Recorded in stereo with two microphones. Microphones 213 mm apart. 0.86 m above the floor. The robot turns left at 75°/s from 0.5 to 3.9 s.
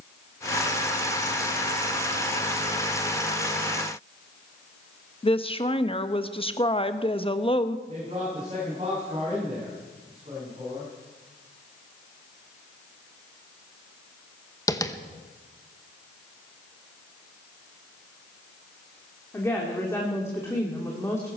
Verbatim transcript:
This Shriner was described as a low... They dropped the second boxcar in there, explained Fuller. Again, the resemblance between them was most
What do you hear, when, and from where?
5.2 s a woman speaking: 25° left (ahead or behind), 0.8 m
7.9 s a man speaking: 30° right (ahead or behind), 9 m
14.7 s tapping: 15° left (ahead or behind), 0.9 m
19.3 s a woman speaking: 10° left (ahead or behind), 2.5 m